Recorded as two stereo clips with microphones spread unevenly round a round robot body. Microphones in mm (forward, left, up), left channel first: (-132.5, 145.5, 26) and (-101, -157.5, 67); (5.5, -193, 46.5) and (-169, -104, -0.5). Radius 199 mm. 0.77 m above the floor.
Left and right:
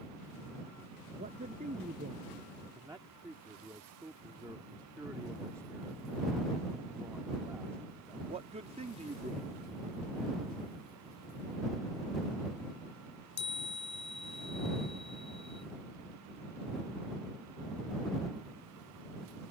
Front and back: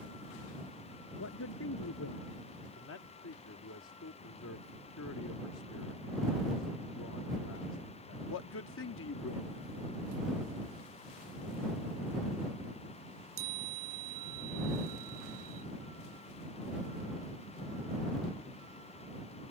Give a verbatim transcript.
What good things are you doing? In that secret will still preserve the purity of our spirit. What good thing do you bring?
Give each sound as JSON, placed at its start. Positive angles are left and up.
{"t": 1.2, "sound": "a man speaking", "azimuth_deg": -10}
{"t": 2.7, "sound": "a man speaking", "azimuth_deg": 0}
{"t": 8.3, "sound": "a man speaking", "azimuth_deg": -10}
{"t": 13.4, "sound": "a chime", "azimuth_deg": 155}